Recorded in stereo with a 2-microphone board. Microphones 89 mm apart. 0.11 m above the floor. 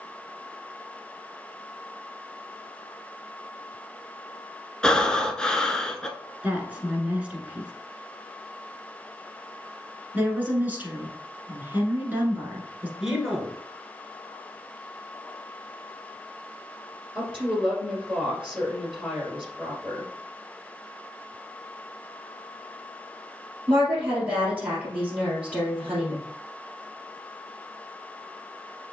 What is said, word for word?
That's my masterpiece. There was a mystery, and Henry Dunbar was evil. Up to eleven o'clock, certain attire was proper. Margaret had a bad attack of these nerves during the honeymoon.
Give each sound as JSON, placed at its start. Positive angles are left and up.
{"t": 4.8, "sound": "breathing", "side_deg": 10, "distance_m": 0.5}
{"t": 6.4, "sound": "a woman speaking", "side_deg": -15, "distance_m": 1.1}
{"t": 10.1, "sound": "a woman speaking", "side_deg": -20, "distance_m": 1.3}
{"t": 13.0, "sound": "a man speaking", "side_deg": -5, "distance_m": 1.6}
{"t": 17.1, "sound": "a woman speaking", "side_deg": -10, "distance_m": 2.5}
{"t": 23.7, "sound": "a woman speaking", "side_deg": -15, "distance_m": 2.5}